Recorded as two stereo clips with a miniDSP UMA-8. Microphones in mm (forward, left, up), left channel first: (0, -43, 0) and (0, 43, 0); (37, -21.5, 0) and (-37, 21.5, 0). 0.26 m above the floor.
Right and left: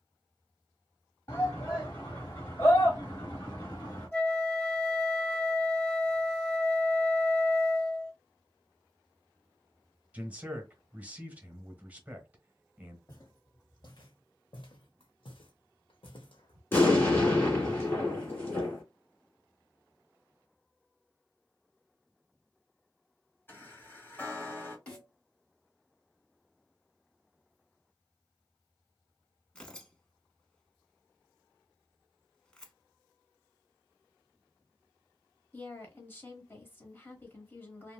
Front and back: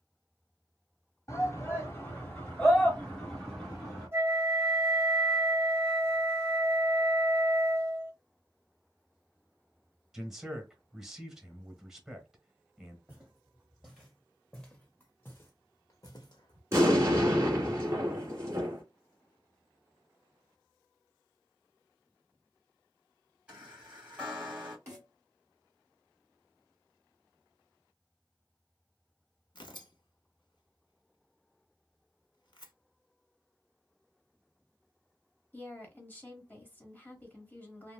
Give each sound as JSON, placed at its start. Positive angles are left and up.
{"t": 1.3, "sound": "a shout", "azimuth_deg": -50, "distance_m": 1.5}
{"t": 4.1, "sound": "a flute", "azimuth_deg": -150, "distance_m": 1.8}
{"t": 10.1, "sound": "a man speaking", "azimuth_deg": 75, "distance_m": 0.9}
{"t": 13.1, "sound": "footsteps", "azimuth_deg": -135, "distance_m": 1.8}
{"t": 16.7, "sound": "an explosion", "azimuth_deg": -155, "distance_m": 1.6}
{"t": 23.5, "sound": "a chime", "azimuth_deg": -140, "distance_m": 1.9}
{"t": 24.9, "sound": "a snare drum", "azimuth_deg": -160, "distance_m": 2.5}
{"t": 29.6, "sound": "tearing paper", "azimuth_deg": -10, "distance_m": 0.8}
{"t": 35.5, "sound": "a woman speaking", "azimuth_deg": -65, "distance_m": 1.2}